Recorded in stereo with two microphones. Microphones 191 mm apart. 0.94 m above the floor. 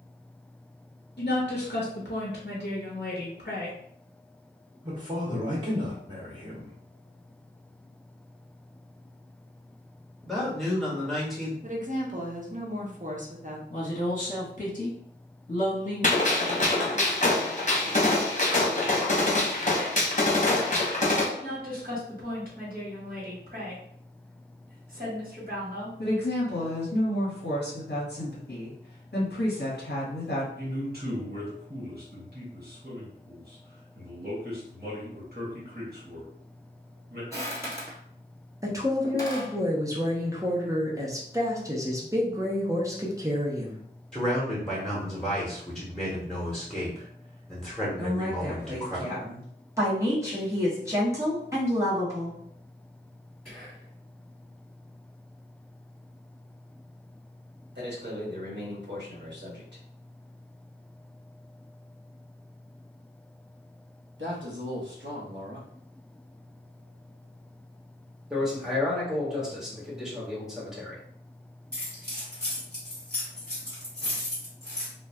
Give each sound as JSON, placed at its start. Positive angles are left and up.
{"t": 1.2, "sound": "a woman speaking", "side_deg": 60, "distance_m": 0.7}
{"t": 4.8, "sound": "a man speaking", "side_deg": -20, "distance_m": 0.9}
{"t": 10.2, "sound": "a man speaking", "side_deg": 0, "distance_m": 1.2}
{"t": 11.6, "sound": "a woman speaking", "side_deg": -40, "distance_m": 0.6}
{"t": 13.7, "sound": "a woman speaking", "side_deg": 35, "distance_m": 1.0}
{"t": 16.0, "sound": "a gunshot", "side_deg": 40, "distance_m": 0.8}
{"t": 21.3, "sound": "a woman speaking", "side_deg": -50, "distance_m": 1.4}
{"t": 26.0, "sound": "a woman speaking", "side_deg": 65, "distance_m": 1.2}
{"t": 30.6, "sound": "a man speaking", "side_deg": -55, "distance_m": 1.6}
{"t": 37.3, "sound": "footsteps", "side_deg": -15, "distance_m": 1.4}
{"t": 38.6, "sound": "a woman speaking", "side_deg": -15, "distance_m": 0.6}
{"t": 44.1, "sound": "a man speaking", "side_deg": 5, "distance_m": 0.7}
{"t": 48.0, "sound": "a woman speaking", "side_deg": -20, "distance_m": 1.4}
{"t": 49.8, "sound": "a woman speaking", "side_deg": -15, "distance_m": 1.3}
{"t": 53.5, "sound": "whispering", "side_deg": -10, "distance_m": 1.6}
{"t": 57.8, "sound": "a man speaking", "side_deg": -60, "distance_m": 1.4}
{"t": 64.2, "sound": "a man speaking", "side_deg": -75, "distance_m": 1.0}
{"t": 68.3, "sound": "a man speaking", "side_deg": -5, "distance_m": 1.1}
{"t": 71.7, "sound": "keys jangling", "side_deg": -15, "distance_m": 1.6}